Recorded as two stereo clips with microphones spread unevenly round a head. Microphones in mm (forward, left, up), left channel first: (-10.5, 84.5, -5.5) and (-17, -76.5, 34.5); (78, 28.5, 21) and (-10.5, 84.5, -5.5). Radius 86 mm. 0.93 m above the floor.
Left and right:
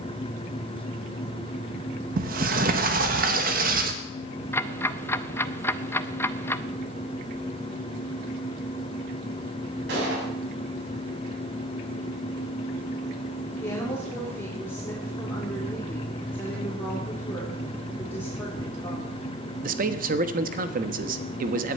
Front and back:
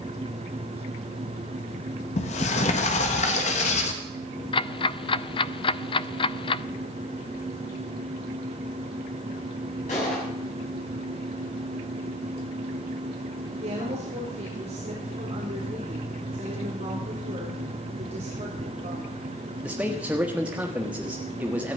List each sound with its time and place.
2.2 s a sliding door: 55° right, 1.5 m
4.5 s ticking: 10° left, 0.5 m
9.9 s a gunshot: 65° right, 7.5 m
13.6 s a woman speaking: 160° left, 3.5 m
19.6 s a man speaking: 135° right, 1.2 m